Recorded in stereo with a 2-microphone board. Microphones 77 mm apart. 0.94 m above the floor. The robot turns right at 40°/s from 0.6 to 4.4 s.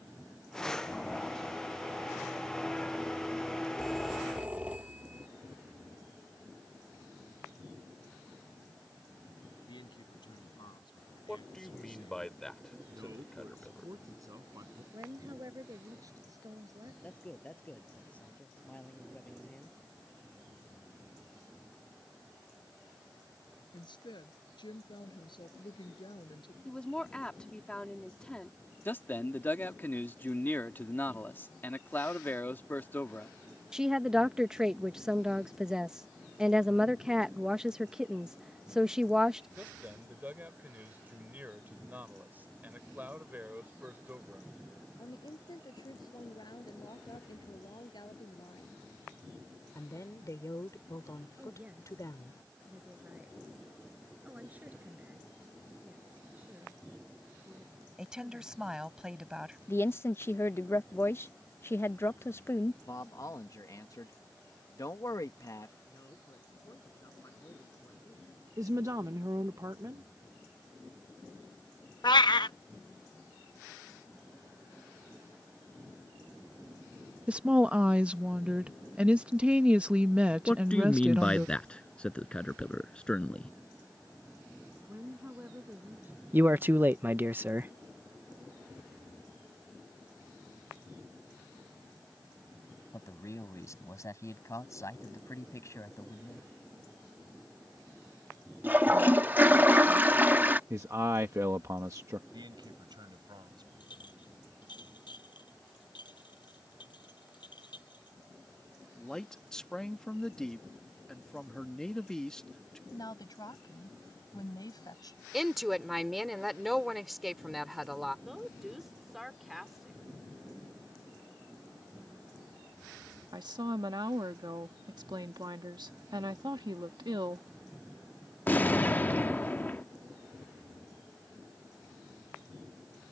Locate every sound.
3.8 s a phone ringing: 5° left (ahead or behind); by 5.3 s 20° right (ahead or behind)
9.7 s a man speaking: 85° left
11.3 s a man speaking: 10° left (ahead or behind)
12.9 s a man speaking: 50° right (ahead or behind)
14.9 s a woman speaking: 50° right (ahead or behind)
17.0 s a man speaking: 20° left (ahead or behind)
23.7 s a woman speaking: 90° left
26.6 s a woman speaking: 15° left (ahead or behind)
28.9 s a man speaking: 25° left (ahead or behind)
33.7 s a woman speaking: 10° right (ahead or behind)
39.6 s a man speaking: 25° right (ahead or behind)
45.0 s a woman speaking: 65° left (ahead or behind)
49.8 s a woman speaking: 45° left (ahead or behind)
51.4 s a woman speaking: 20° right (ahead or behind)
58.0 s a woman speaking: 10° right (ahead or behind)
59.7 s a woman speaking: 35° left (ahead or behind)
62.9 s a man speaking: 50° left (ahead or behind)
65.9 s a man speaking: 45° left (ahead or behind)
68.6 s a woman speaking: 45° right (ahead or behind)
72.0 s a cat meowing: 75° left (ahead or behind)
77.3 s a woman speaking: 15° right (ahead or behind)
80.5 s a man speaking: 15° left (ahead or behind)
84.9 s a woman speaking: 25° right (ahead or behind)
86.3 s a man speaking: 25° right (ahead or behind)
92.9 s a man speaking: 40° left (ahead or behind)
98.6 s a toilet flushing: 25° right (ahead or behind)
100.7 s a man speaking: 40° right (ahead or behind)
102.3 s a man speaking: 70° right (ahead or behind)
103.8 s a clink: 80° left
109.0 s a man speaking: 10° left (ahead or behind)
112.9 s a woman speaking: 60° left (ahead or behind)
115.3 s a woman speaking: 5° right (ahead or behind)
118.2 s a woman speaking: 5° right (ahead or behind)
123.3 s a woman speaking: 70° right (ahead or behind)
128.5 s an explosion: 25° left (ahead or behind)